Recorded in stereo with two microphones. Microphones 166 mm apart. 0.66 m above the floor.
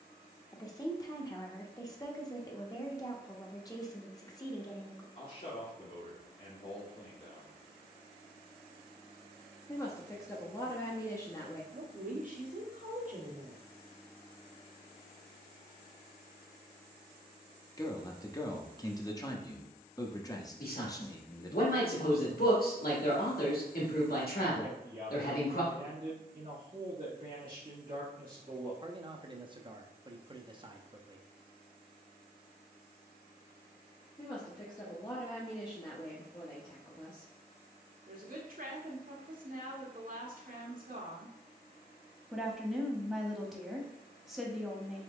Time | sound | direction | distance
0.5 | a woman speaking | 25° left (ahead or behind) | 0.8 m
5.2 | a man speaking | 45° left (ahead or behind) | 1.7 m
9.7 | a woman speaking | 20° left (ahead or behind) | 0.7 m
11.7 | a woman speaking | 55° right (ahead or behind) | 1.3 m
17.8 | a man speaking | 20° left (ahead or behind) | 0.6 m
20.6 | a man speaking | 60° left (ahead or behind) | 1.6 m
24.6 | a man speaking | 30° right (ahead or behind) | 1.4 m
28.8 | a man speaking | 30° right (ahead or behind) | 0.6 m
34.2 | a woman speaking | 25° left (ahead or behind) | 0.8 m
38.1 | a woman speaking | 55° right (ahead or behind) | 1.2 m
42.3 | a woman speaking | centre (ahead or behind) | 0.8 m